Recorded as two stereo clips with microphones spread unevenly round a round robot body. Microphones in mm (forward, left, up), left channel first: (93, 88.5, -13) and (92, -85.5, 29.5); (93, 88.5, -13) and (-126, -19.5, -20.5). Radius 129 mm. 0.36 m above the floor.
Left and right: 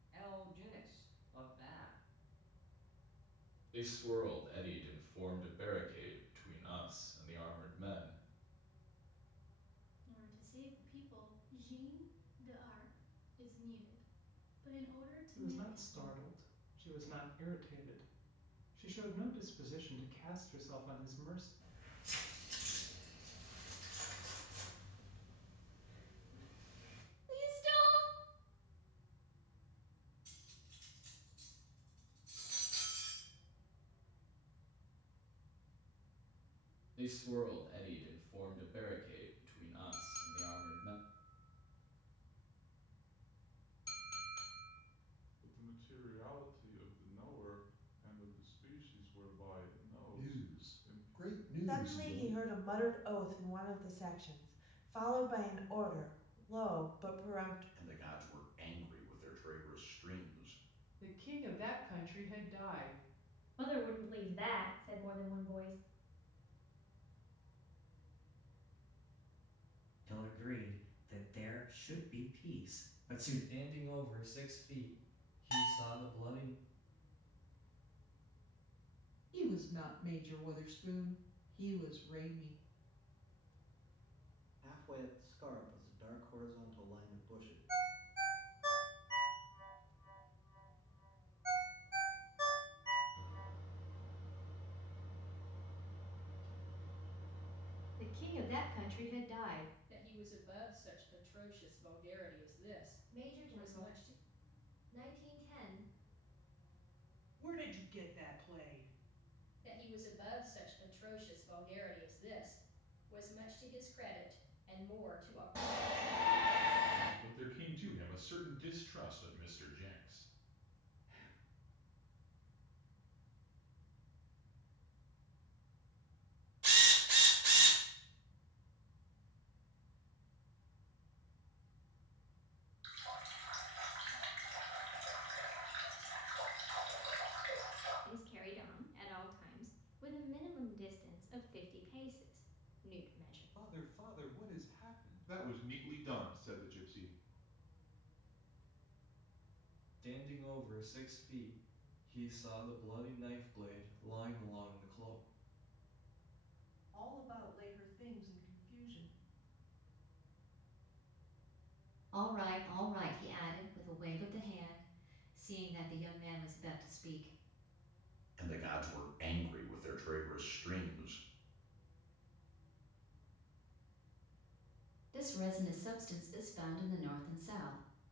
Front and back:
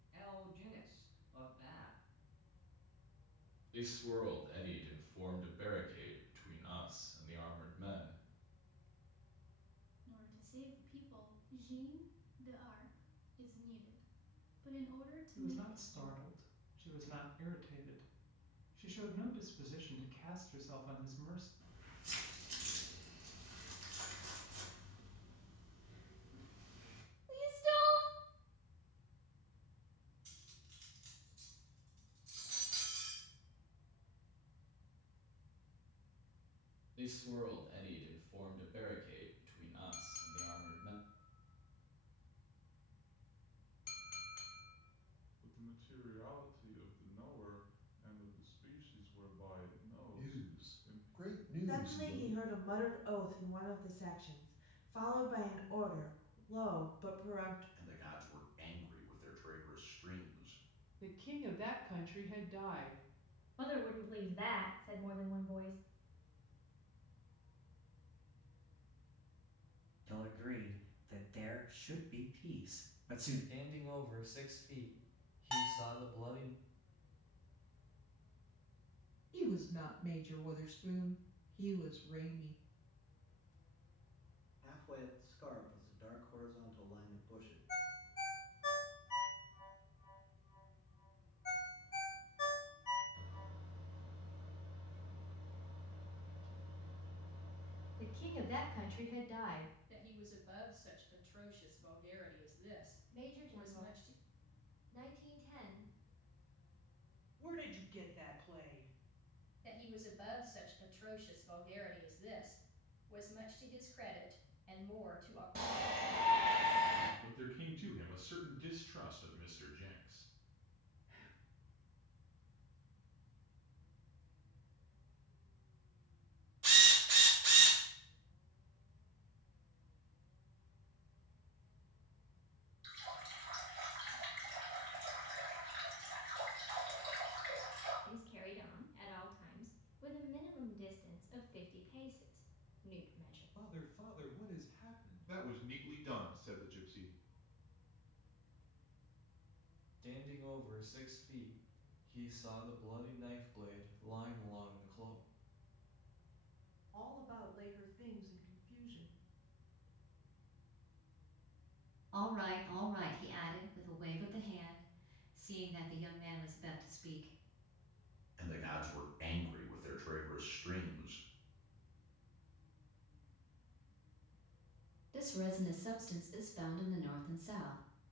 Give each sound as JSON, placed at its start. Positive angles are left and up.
{"t": 0.1, "sound": "a man speaking", "azimuth_deg": -105, "distance_m": 1.9}
{"t": 3.7, "sound": "a man speaking", "azimuth_deg": -155, "distance_m": 1.9}
{"t": 10.1, "sound": "a woman speaking", "azimuth_deg": -145, "distance_m": 1.2}
{"t": 15.3, "sound": "a woman speaking", "azimuth_deg": -110, "distance_m": 1.8}
{"t": 21.6, "sound": "keys jangling", "azimuth_deg": -155, "distance_m": 0.9}
{"t": 27.3, "sound": "crying", "azimuth_deg": -80, "distance_m": 0.6}
{"t": 30.2, "sound": "cutlery clinking", "azimuth_deg": -170, "distance_m": 1.5}
{"t": 37.0, "sound": "a man speaking", "azimuth_deg": 170, "distance_m": 1.1}
{"t": 39.9, "sound": "a clink", "azimuth_deg": 60, "distance_m": 0.7}
{"t": 45.4, "sound": "a man speaking", "azimuth_deg": 90, "distance_m": 1.0}
{"t": 50.1, "sound": "a man speaking", "azimuth_deg": 125, "distance_m": 1.3}
{"t": 51.7, "sound": "a woman speaking", "azimuth_deg": 10, "distance_m": 1.1}
{"t": 57.8, "sound": "a man speaking", "azimuth_deg": -105, "distance_m": 1.0}
{"t": 61.0, "sound": "a woman speaking", "azimuth_deg": -175, "distance_m": 0.8}
{"t": 63.6, "sound": "a woman speaking", "azimuth_deg": 95, "distance_m": 1.5}
{"t": 70.1, "sound": "a man speaking", "azimuth_deg": -175, "distance_m": 1.8}
{"t": 73.5, "sound": "a man speaking", "azimuth_deg": 115, "distance_m": 1.6}
{"t": 75.5, "sound": "a bell", "azimuth_deg": 110, "distance_m": 0.8}
{"t": 79.3, "sound": "a woman speaking", "azimuth_deg": 80, "distance_m": 1.2}
{"t": 84.6, "sound": "a man speaking", "azimuth_deg": -30, "distance_m": 1.0}
{"t": 87.7, "sound": "a ringtone", "azimuth_deg": -5, "distance_m": 0.9}
{"t": 93.1, "sound": "a microwave", "azimuth_deg": 145, "distance_m": 1.2}
{"t": 98.0, "sound": "a woman speaking", "azimuth_deg": 75, "distance_m": 0.9}
{"t": 99.9, "sound": "a woman speaking", "azimuth_deg": -145, "distance_m": 2.0}
{"t": 103.1, "sound": "a woman speaking", "azimuth_deg": -130, "distance_m": 1.5}
{"t": 107.4, "sound": "a woman speaking", "azimuth_deg": -105, "distance_m": 1.4}
{"t": 109.6, "sound": "a woman speaking", "azimuth_deg": 110, "distance_m": 1.7}
{"t": 115.5, "sound": "a shout", "azimuth_deg": 180, "distance_m": 1.0}
{"t": 117.2, "sound": "a man speaking", "azimuth_deg": -95, "distance_m": 1.3}
{"t": 121.1, "sound": "whispering", "azimuth_deg": -90, "distance_m": 1.4}
{"t": 126.6, "sound": "a drill", "azimuth_deg": -120, "distance_m": 0.7}
{"t": 132.8, "sound": "a running tap", "azimuth_deg": -100, "distance_m": 1.4}
{"t": 138.1, "sound": "a woman speaking", "azimuth_deg": 45, "distance_m": 0.9}
{"t": 143.6, "sound": "a man speaking", "azimuth_deg": 65, "distance_m": 0.9}
{"t": 145.3, "sound": "a man speaking", "azimuth_deg": -170, "distance_m": 1.5}
{"t": 150.0, "sound": "a man speaking", "azimuth_deg": 155, "distance_m": 1.0}
{"t": 156.9, "sound": "a woman speaking", "azimuth_deg": -165, "distance_m": 1.9}
{"t": 162.1, "sound": "a woman speaking", "azimuth_deg": -150, "distance_m": 2.0}
{"t": 168.4, "sound": "a man speaking", "azimuth_deg": -100, "distance_m": 1.0}
{"t": 175.1, "sound": "a woman speaking", "azimuth_deg": -155, "distance_m": 1.1}